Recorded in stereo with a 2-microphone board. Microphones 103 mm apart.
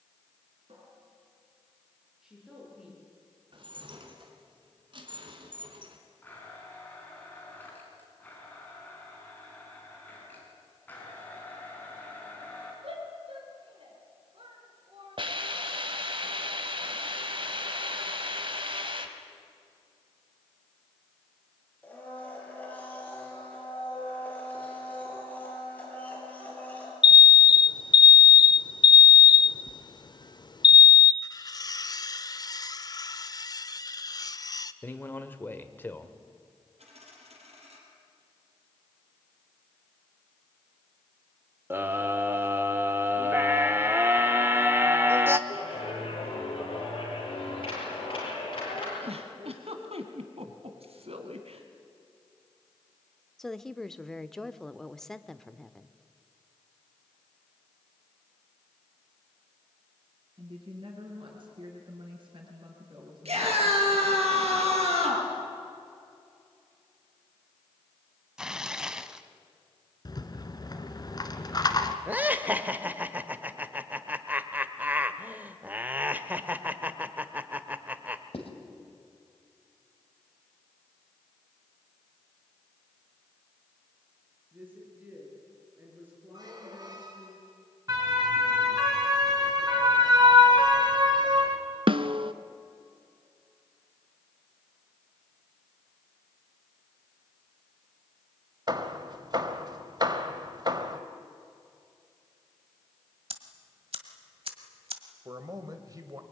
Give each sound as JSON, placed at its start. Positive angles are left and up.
{"t": 0.7, "sound": "a cupboard door", "side_deg": -60, "distance_m": 8.0}
{"t": 2.2, "sound": "a woman speaking", "side_deg": -5, "distance_m": 9.5}
{"t": 3.5, "sound": "dishes clattering", "side_deg": -55, "distance_m": 3.0}
{"t": 6.2, "sound": "a blender", "side_deg": 20, "distance_m": 5.5}
{"t": 12.8, "sound": "a shout", "side_deg": -60, "distance_m": 6.0}
{"t": 15.2, "sound": "a hiss", "side_deg": -55, "distance_m": 2.0}
{"t": 21.8, "sound": "a blender", "side_deg": 15, "distance_m": 6.0}
{"t": 27.0, "sound": "an alarm", "side_deg": 45, "distance_m": 0.6}
{"t": 31.2, "sound": "cutlery clinking", "side_deg": 40, "distance_m": 0.7}
{"t": 34.8, "sound": "a man speaking", "side_deg": 20, "distance_m": 1.5}
{"t": 36.8, "sound": "a dropped coin", "side_deg": -90, "distance_m": 5.5}
{"t": 41.7, "sound": "a scream", "side_deg": -20, "distance_m": 1.2}
{"t": 45.5, "sound": "a clap", "side_deg": 55, "distance_m": 9.0}
{"t": 49.0, "sound": "a giggle", "side_deg": -75, "distance_m": 2.0}
{"t": 53.4, "sound": "a woman speaking", "side_deg": 5, "distance_m": 0.8}
{"t": 60.4, "sound": "a woman speaking", "side_deg": -55, "distance_m": 5.5}
{"t": 63.2, "sound": "a scream", "side_deg": -80, "distance_m": 7.0}
{"t": 68.4, "sound": "tearing paper", "side_deg": -5, "distance_m": 1.0}
{"t": 70.0, "sound": "a rattle", "side_deg": 40, "distance_m": 1.5}
{"t": 72.1, "sound": "laughter", "side_deg": -15, "distance_m": 1.3}
{"t": 78.3, "sound": "writing", "side_deg": 65, "distance_m": 2.5}
{"t": 84.5, "sound": "a woman speaking", "side_deg": -20, "distance_m": 8.5}
{"t": 86.3, "sound": "a squeak", "side_deg": -40, "distance_m": 2.5}
{"t": 87.9, "sound": "a siren", "side_deg": -40, "distance_m": 5.5}
{"t": 91.9, "sound": "a snare drum", "side_deg": -60, "distance_m": 0.8}
{"t": 98.7, "sound": "hammering", "side_deg": -40, "distance_m": 1.4}
{"t": 103.3, "sound": "ticking", "side_deg": -65, "distance_m": 1.7}
{"t": 105.2, "sound": "a man speaking", "side_deg": -35, "distance_m": 2.0}